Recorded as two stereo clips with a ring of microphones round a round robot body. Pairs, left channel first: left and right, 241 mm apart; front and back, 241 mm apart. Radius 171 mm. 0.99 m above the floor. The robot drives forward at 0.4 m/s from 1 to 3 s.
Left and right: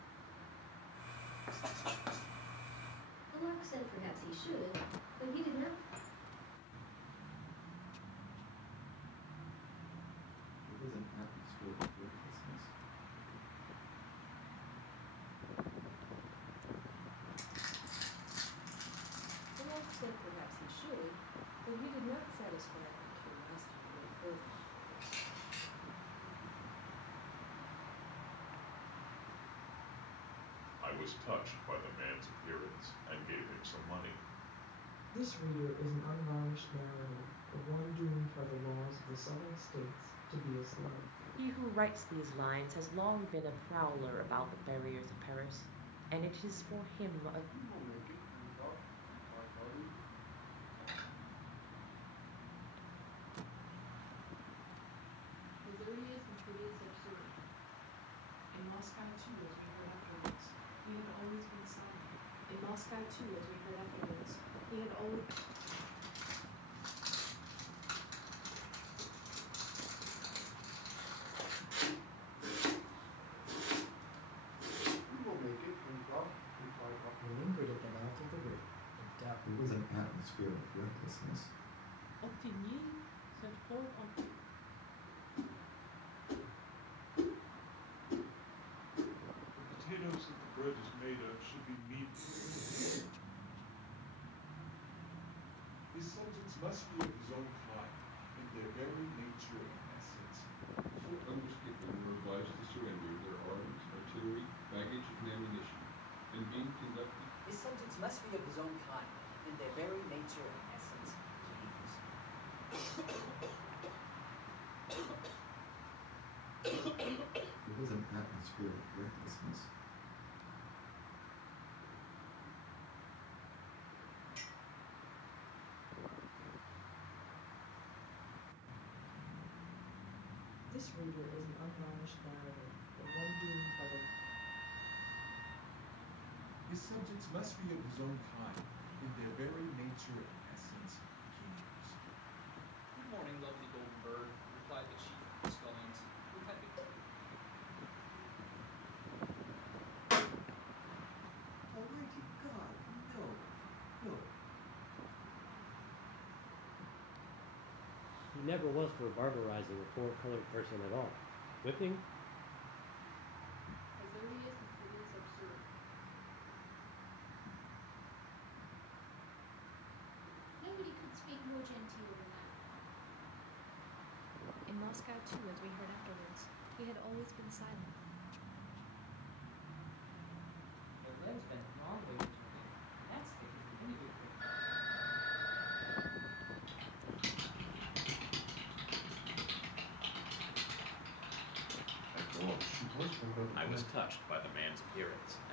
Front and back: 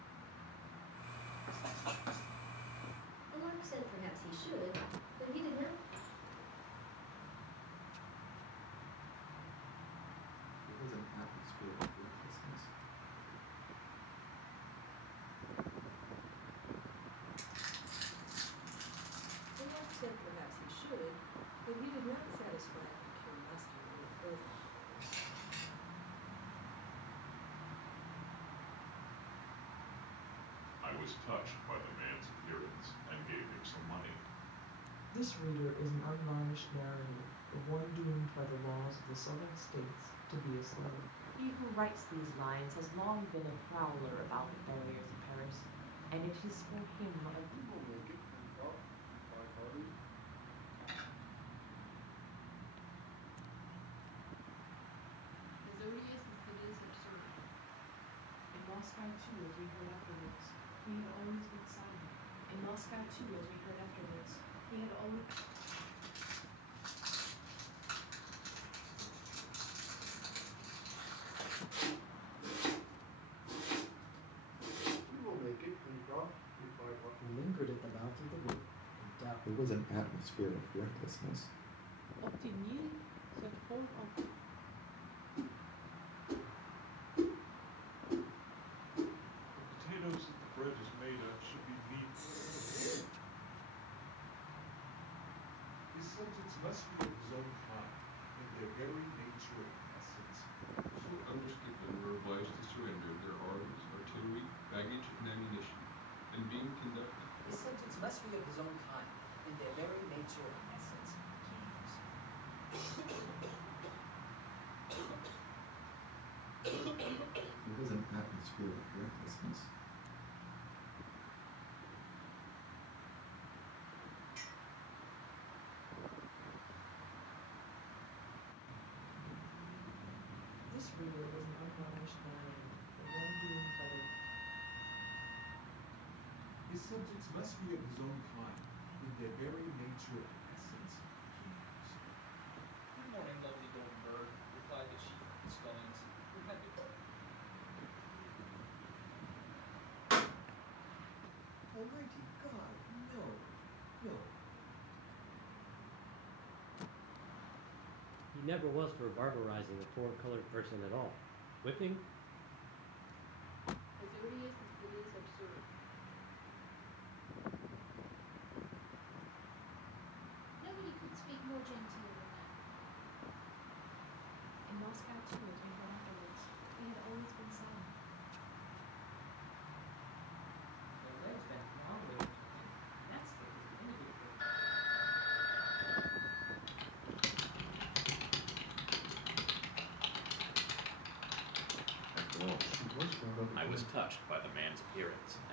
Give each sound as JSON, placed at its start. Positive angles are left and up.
{"t": 1.5, "sound": "writing", "azimuth_deg": 180, "distance_m": 1.6}
{"t": 3.3, "sound": "a woman speaking", "azimuth_deg": 125, "distance_m": 2.5}
{"t": 4.7, "sound": "a squeak", "azimuth_deg": 160, "distance_m": 1.2}
{"t": 10.7, "sound": "a man speaking", "azimuth_deg": 10, "distance_m": 0.9}
{"t": 17.4, "sound": "crushing", "azimuth_deg": 165, "distance_m": 1.7}
{"t": 19.6, "sound": "a woman speaking", "azimuth_deg": 165, "distance_m": 1.8}
{"t": 25.0, "sound": "a camera shutter", "azimuth_deg": 135, "distance_m": 1.8}
{"t": 30.8, "sound": "a man speaking", "azimuth_deg": -165, "distance_m": 3.0}
{"t": 35.1, "sound": "a woman speaking", "azimuth_deg": 15, "distance_m": 1.1}
{"t": 41.4, "sound": "a woman speaking", "azimuth_deg": -140, "distance_m": 0.7}
{"t": 47.5, "sound": "a man speaking", "azimuth_deg": 130, "distance_m": 1.7}
{"t": 50.8, "sound": "cutlery clinking", "azimuth_deg": -120, "distance_m": 2.0}
{"t": 55.6, "sound": "a woman speaking", "azimuth_deg": -25, "distance_m": 0.8}
{"t": 58.5, "sound": "a woman speaking", "azimuth_deg": -95, "distance_m": 1.1}
{"t": 62.5, "sound": "a woman speaking", "azimuth_deg": -165, "distance_m": 3.0}
{"t": 65.3, "sound": "tearing paper", "azimuth_deg": -160, "distance_m": 2.5}
{"t": 71.7, "sound": "chopping", "azimuth_deg": -110, "distance_m": 1.1}
{"t": 75.1, "sound": "a man speaking", "azimuth_deg": 125, "distance_m": 3.0}
{"t": 77.2, "sound": "a man speaking", "azimuth_deg": -70, "distance_m": 0.8}
{"t": 79.5, "sound": "a man speaking", "azimuth_deg": 70, "distance_m": 0.9}
{"t": 82.2, "sound": "a woman speaking", "azimuth_deg": 130, "distance_m": 1.3}
{"t": 84.2, "sound": "a whoosh", "azimuth_deg": 125, "distance_m": 1.7}
{"t": 89.6, "sound": "a man speaking", "azimuth_deg": 140, "distance_m": 2.0}
{"t": 92.1, "sound": "a zipper", "azimuth_deg": -55, "distance_m": 0.9}
{"t": 95.9, "sound": "a man speaking", "azimuth_deg": -155, "distance_m": 2.5}
{"t": 100.9, "sound": "a man speaking", "azimuth_deg": -20, "distance_m": 1.3}
{"t": 107.5, "sound": "a man speaking", "azimuth_deg": 170, "distance_m": 3.5}
{"t": 112.7, "sound": "a cough", "azimuth_deg": 175, "distance_m": 2.5}
{"t": 117.6, "sound": "a man speaking", "azimuth_deg": 145, "distance_m": 3.5}
{"t": 124.4, "sound": "a clink", "azimuth_deg": -160, "distance_m": 2.5}
{"t": 130.7, "sound": "a woman speaking", "azimuth_deg": 165, "distance_m": 3.0}
{"t": 133.0, "sound": "a trumpet", "azimuth_deg": -50, "distance_m": 0.7}
{"t": 136.7, "sound": "a man speaking", "azimuth_deg": -130, "distance_m": 1.3}
{"t": 142.9, "sound": "a man speaking", "azimuth_deg": 180, "distance_m": 2.5}
{"t": 146.8, "sound": "a cowbell", "azimuth_deg": 160, "distance_m": 2.0}
{"t": 150.1, "sound": "a pop", "azimuth_deg": 150, "distance_m": 1.4}
{"t": 151.7, "sound": "a man speaking", "azimuth_deg": 165, "distance_m": 3.0}
{"t": 158.3, "sound": "a man speaking", "azimuth_deg": 150, "distance_m": 0.5}
{"t": 164.0, "sound": "a woman speaking", "azimuth_deg": -170, "distance_m": 2.0}
{"t": 170.6, "sound": "a woman speaking", "azimuth_deg": -90, "distance_m": 1.3}
{"t": 174.7, "sound": "a woman speaking", "azimuth_deg": -135, "distance_m": 0.5}
{"t": 180.9, "sound": "a man speaking", "azimuth_deg": -60, "distance_m": 1.1}
{"t": 184.4, "sound": "a phone ringing", "azimuth_deg": 15, "distance_m": 1.0}
{"t": 186.7, "sound": "typing on a keyboard", "azimuth_deg": -20, "distance_m": 0.5}
{"t": 192.1, "sound": "a man speaking", "azimuth_deg": -140, "distance_m": 1.9}
{"t": 193.5, "sound": "a man speaking", "azimuth_deg": 135, "distance_m": 1.0}